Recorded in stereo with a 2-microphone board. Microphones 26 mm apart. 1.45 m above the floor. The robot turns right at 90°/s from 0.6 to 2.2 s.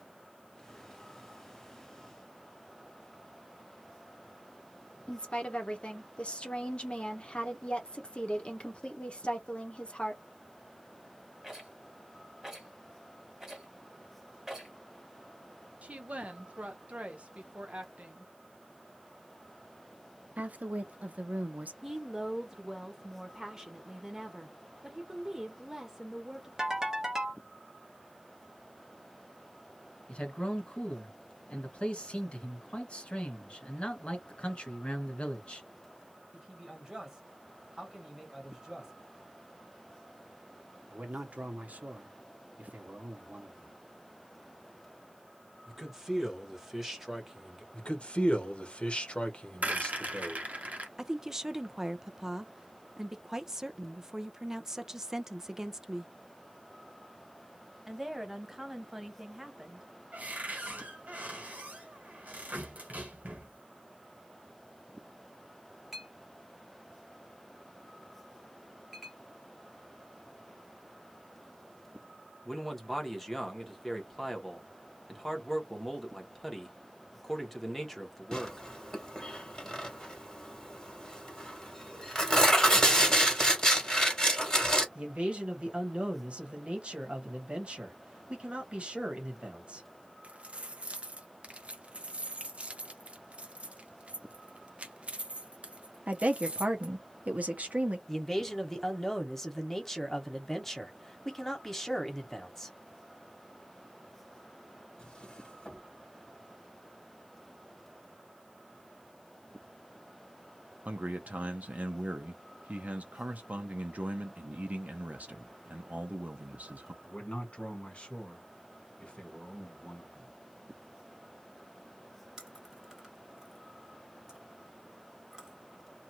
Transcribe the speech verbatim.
In spite of everything, the strange man hadn't yet succeeded in completely stifling his heart. Qi Wen thought thrice before acting. Half the width of the room was... He loathed wealth more passionately than ever, but he believed less in the work of... It had grown cooler, and the place seemed to him quite strange, and not like the country round the village. If he be unjust, how can he make others just? I would not draw my sword if there were only one of them. You could feel the fish striking. You could feel the fish striking against the bow. I think you should inquire, Papa, and be quite certain before you pronounce such a sentence against me. And there an uncommon funny thing happened. When one's body is young, it is very pliable, and hard work will mold it like putty, according to the nature of the work. The invasion of the unknown is of the nature of an adventure. We cannot be sure in advance. I beg your pardon. It was extremely... The invasion of the unknown is of the nature of an adventure. We cannot be sure in advance. Hungry at times and weary, he has corresponding enjoyment in eating and resting, and all the wilderness is home. I would not draw my sword if there were only one of them.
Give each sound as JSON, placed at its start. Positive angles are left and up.
{"t": 5.1, "sound": "a woman speaking", "side_deg": 50, "distance_m": 0.9}
{"t": 11.4, "sound": "a rattle", "side_deg": -15, "distance_m": 1.7}
{"t": 15.8, "sound": "a woman speaking", "side_deg": -60, "distance_m": 0.8}
{"t": 20.4, "sound": "a woman speaking", "side_deg": -70, "distance_m": 0.6}
{"t": 21.8, "sound": "a woman speaking", "side_deg": -15, "distance_m": 0.7}
{"t": 26.6, "sound": "a ringtone", "side_deg": -20, "distance_m": 1.1}
{"t": 30.1, "sound": "a man speaking", "side_deg": 50, "distance_m": 1.6}
{"t": 36.3, "sound": "a man speaking", "side_deg": -25, "distance_m": 1.7}
{"t": 40.9, "sound": "a man speaking", "side_deg": -80, "distance_m": 0.8}
{"t": 45.7, "sound": "a man speaking", "side_deg": -10, "distance_m": 1.4}
{"t": 47.7, "sound": "a man speaking", "side_deg": 45, "distance_m": 1.1}
{"t": 49.6, "sound": "a rattle", "side_deg": -70, "distance_m": 0.9}
{"t": 51.0, "sound": "a woman speaking", "side_deg": -15, "distance_m": 0.5}
{"t": 57.9, "sound": "a woman speaking", "side_deg": -10, "distance_m": 0.8}
{"t": 60.1, "sound": "a cupboard door", "side_deg": -75, "distance_m": 1.2}
{"t": 65.9, "sound": "a clink", "side_deg": -10, "distance_m": 1.5}
{"t": 72.5, "sound": "a man speaking", "side_deg": 5, "distance_m": 1.2}
{"t": 78.3, "sound": "tearing paper", "side_deg": 25, "distance_m": 1.7}
{"t": 85.0, "sound": "a man speaking", "side_deg": -45, "distance_m": 1.2}
{"t": 90.2, "sound": "keys jangling", "side_deg": -50, "distance_m": 0.6}
{"t": 96.1, "sound": "a woman speaking", "side_deg": -70, "distance_m": 0.8}
{"t": 98.1, "sound": "a man speaking", "side_deg": 10, "distance_m": 0.9}
{"t": 105.0, "sound": "a drawer", "side_deg": 30, "distance_m": 1.6}
{"t": 110.8, "sound": "a man speaking", "side_deg": -75, "distance_m": 0.6}
{"t": 117.0, "sound": "a man speaking", "side_deg": 50, "distance_m": 1.5}
{"t": 122.4, "sound": "chewing", "side_deg": -20, "distance_m": 1.9}